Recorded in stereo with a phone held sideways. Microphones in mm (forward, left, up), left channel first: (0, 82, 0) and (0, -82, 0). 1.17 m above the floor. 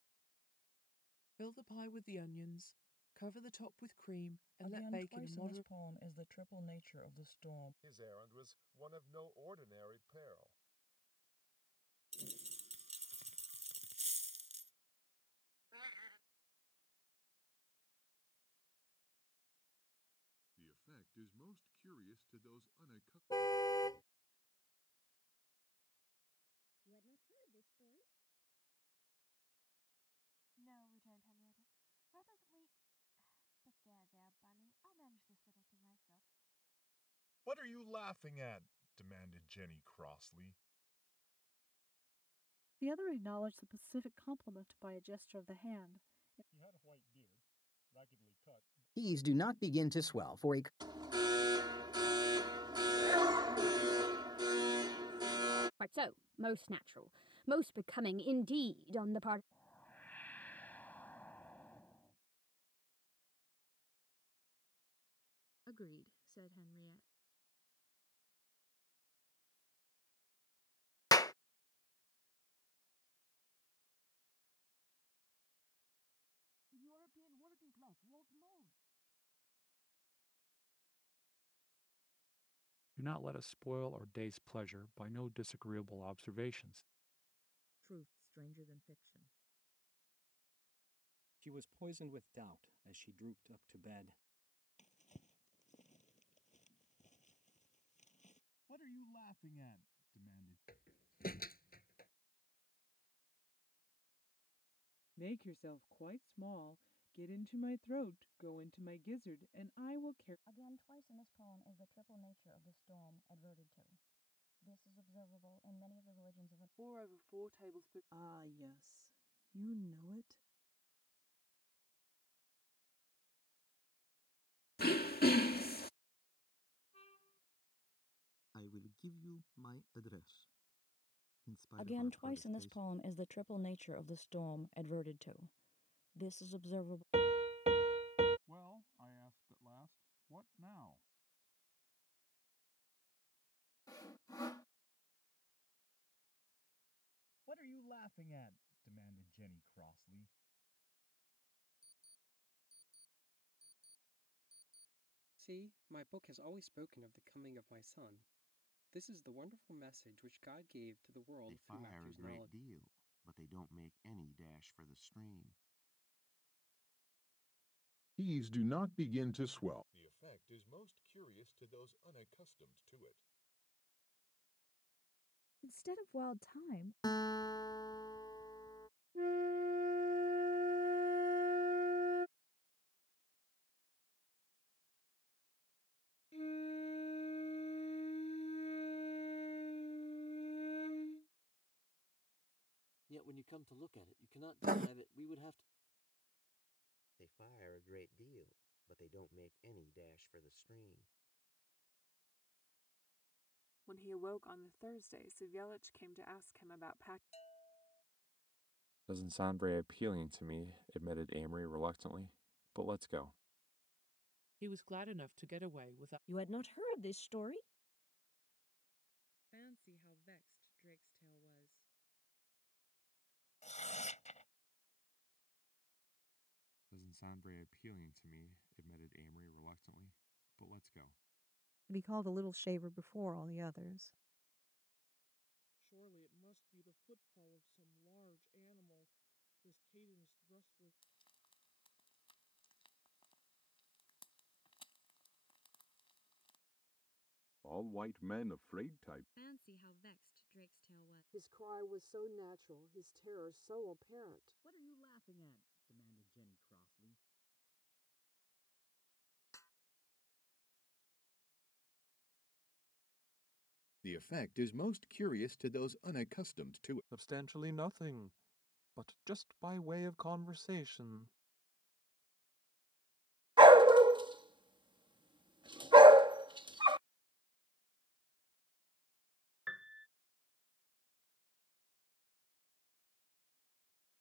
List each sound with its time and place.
1.4 s a woman speaking: 65° left (ahead or behind)
4.6 s a woman speaking: 70° left (ahead or behind)
7.8 s a man speaking: 30° right (ahead or behind)
12.1 s a dropped coin: 50° right (ahead or behind)
15.7 s a cat meowing: 25° right (ahead or behind)
20.6 s a man speaking: centre (ahead or behind)
23.3 s a car horn: 25° left (ahead or behind)
26.9 s a woman speaking: 50° left (ahead or behind)
30.6 s a woman speaking: 5° left (ahead or behind)
37.5 s a man speaking: 5° left (ahead or behind)
42.8 s a woman speaking: 10° right (ahead or behind)
46.5 s a man speaking: 40° left (ahead or behind)
49.0 s a man speaking: 25° left (ahead or behind)
50.8 s an alarm: 25° right (ahead or behind)
55.8 s a woman speaking: 30° right (ahead or behind)
59.5 s a whoosh: 10° left (ahead or behind)
65.7 s a woman speaking: 25° left (ahead or behind)
71.1 s a clap: 20° left (ahead or behind)
76.7 s a man speaking: 15° right (ahead or behind)
83.0 s a man speaking: 5° left (ahead or behind)
87.8 s a woman speaking: 15° right (ahead or behind)
91.4 s a man speaking: 55° right (ahead or behind)
94.8 s a drawer: 50° left (ahead or behind)
98.7 s a man speaking: 65° left (ahead or behind)
100.7 s a door slam: 70° left (ahead or behind)
105.2 s a woman speaking: 80° left
110.5 s a woman speaking: 30° left (ahead or behind)
116.8 s a woman speaking: 10° right (ahead or behind)
118.1 s a woman speaking: 25° right (ahead or behind)
124.8 s throat clearing: 80° left
126.9 s a trumpet: 40° left (ahead or behind)
128.5 s a man speaking: 25° left (ahead or behind)
131.8 s a woman speaking: 45° left (ahead or behind)
137.1 s a piano: 40° right (ahead or behind)
138.5 s a man speaking: 15° right (ahead or behind)
143.9 s sawing: 25° left (ahead or behind)
147.5 s a man speaking: 75° left (ahead or behind)
151.8 s an alarm: 5° right (ahead or behind)
155.4 s a man speaking: 75° right (ahead or behind)
161.5 s a man speaking: centre (ahead or behind)
168.2 s a man speaking: 5° right (ahead or behind)
169.9 s a man speaking: 45° left (ahead or behind)
175.6 s a woman speaking: 75° left (ahead or behind)
177.0 s a guitar: 25° left (ahead or behind)
179.2 s a flute: 60° right (ahead or behind)
186.3 s a flute: 40° left (ahead or behind)
193.1 s a man speaking: 45° left (ahead or behind)
194.6 s writing: 60° right (ahead or behind)
197.2 s a man speaking: 80° left
203.9 s a woman speaking: 15° left (ahead or behind)
207.3 s a bell: 45° left (ahead or behind)
209.1 s a man speaking: 30° right (ahead or behind)
214.6 s a woman speaking: 55° right (ahead or behind)
216.3 s a woman speaking: 45° left (ahead or behind)
219.5 s a woman speaking: 70° left (ahead or behind)
223.6 s tearing paper: 50° left (ahead or behind)
226.9 s a man speaking: 85° left
231.9 s a woman speaking: 15° right (ahead or behind)
235.8 s a woman speaking: 45° left (ahead or behind)
241.0 s frying: 35° left (ahead or behind)
247.6 s a man speaking: 5° left (ahead or behind)
249.4 s a woman speaking: 70° left (ahead or behind)
251.3 s a woman speaking: 30° right (ahead or behind)
254.6 s a man speaking: 30° left (ahead or behind)
259.5 s a snare drum: 20° left (ahead or behind)
264.0 s a man speaking: 65° left (ahead or behind)
267.1 s a man speaking: 25° right (ahead or behind)
273.6 s a dog barking: 30° right (ahead or behind)
279.7 s a piano: 5° right (ahead or behind)